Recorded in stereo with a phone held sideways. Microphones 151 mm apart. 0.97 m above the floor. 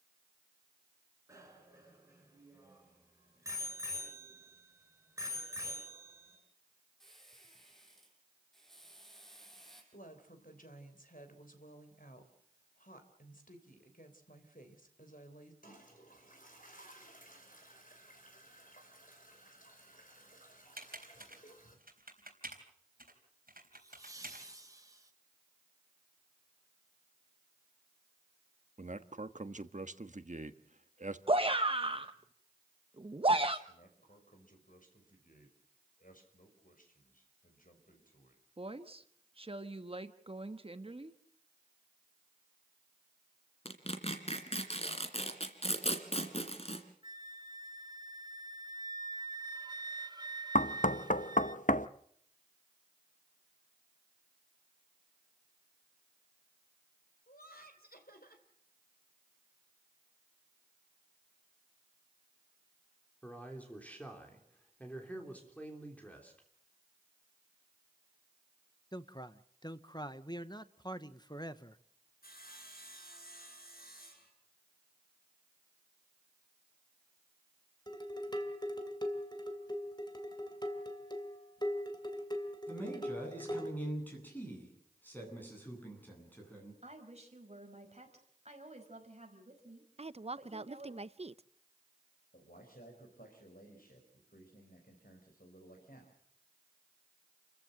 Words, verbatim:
Blood from the giant's head was welling out, hot and sticky against my face as I lay. When that car comes abreast of the gate, ask. Hoo-yah! When that car comes abreast of the gate, ask no questions and jump into it. Boys, shall you like going to Enderley? Her eyes were shy, and her hair was plainly dressed. Don't cry, don't cry. We are not parting forever. The Major is coming in to tea, said Missus Hoopington to her. I wish you were my pet. I always love to have you with me. I had to walk but without you know... lifting my feet. But why should I perplex your ladyship with reasoning that can turn to so little account?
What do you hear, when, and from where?
1.3 s a bicycle bell: 20° right (ahead or behind), 8.5 m
7.0 s a squeak: centre (ahead or behind), 4.5 m
9.9 s a woman speaking: 65° left (ahead or behind), 3.5 m
15.6 s a toilet flushing: 65° left (ahead or behind), 5 m
20.8 s typing on a keyboard: 75° right (ahead or behind), 4 m
23.7 s laughter: 20° right (ahead or behind), 0.8 m
28.8 s a man speaking: 55° right (ahead or behind), 1.3 m
31.3 s a shout: 40° right (ahead or behind), 0.9 m
33.7 s a man speaking: 65° left (ahead or behind), 6 m
38.6 s a woman speaking: 40° right (ahead or behind), 1.2 m
43.6 s tearing paper: 40° left (ahead or behind), 2.5 m
47.0 s a flute: 30° right (ahead or behind), 0.8 m
50.5 s knocking: 60° left (ahead or behind), 0.6 m
57.3 s laughter: 85° left, 3.5 m
63.2 s a man speaking: 10° left (ahead or behind), 3 m
68.9 s a man speaking: 25° left (ahead or behind), 0.8 m
72.2 s sawing: 85° left, 8.5 m
77.9 s dishes clattering: 30° left (ahead or behind), 2.5 m
82.7 s a man speaking: 10° left (ahead or behind), 9.5 m
86.8 s a woman speaking: 45° right (ahead or behind), 5 m
90.0 s a woman speaking: 45° right (ahead or behind), 0.6 m
92.3 s a man speaking: 75° left (ahead or behind), 5 m